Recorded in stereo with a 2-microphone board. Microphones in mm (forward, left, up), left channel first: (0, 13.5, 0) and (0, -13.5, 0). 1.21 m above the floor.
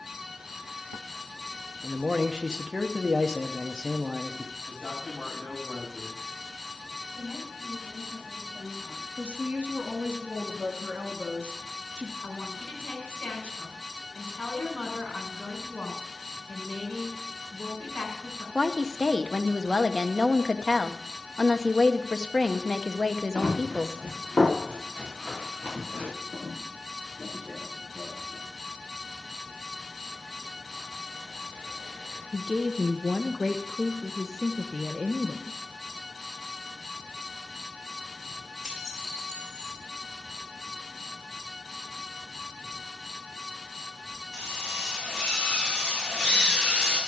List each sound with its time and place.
1.8 s a man speaking: 25° right (ahead or behind), 0.9 m
4.7 s a man speaking: 70° left (ahead or behind), 7.5 m
7.2 s a woman speaking: 25° left (ahead or behind), 7.5 m
9.2 s a woman speaking: 45° right (ahead or behind), 2.5 m
12.2 s a woman speaking: 80° left, 4.5 m
18.6 s a woman speaking: 25° left (ahead or behind), 0.8 m
23.4 s running footsteps: 40° left (ahead or behind), 6.5 m; by 26.1 s 50° left (ahead or behind), 7 m
26.3 s a squeak: 65° left (ahead or behind), 6.5 m
32.3 s a woman speaking: 15° left (ahead or behind), 0.8 m
38.6 s dishes clattering: 5° right (ahead or behind), 5 m
44.3 s a drill: 25° left (ahead or behind), 6.5 m